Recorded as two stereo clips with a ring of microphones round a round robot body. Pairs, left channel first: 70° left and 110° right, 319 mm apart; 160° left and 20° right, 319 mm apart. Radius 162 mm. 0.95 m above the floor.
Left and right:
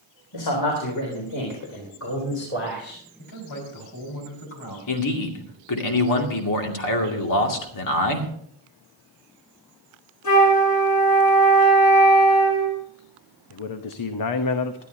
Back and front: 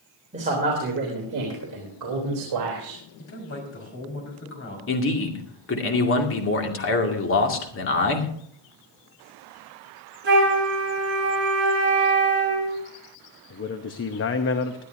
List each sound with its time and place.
0.3 s a man speaking: 45° left, 3.5 m; by 3.0 s 5° left, 4 m
3.2 s a man speaking: 105° left, 5 m
4.9 s a man speaking: 105° left, 2.5 m
10.2 s a flute: 35° left, 9.5 m
13.5 s a man speaking: 100° left, 0.8 m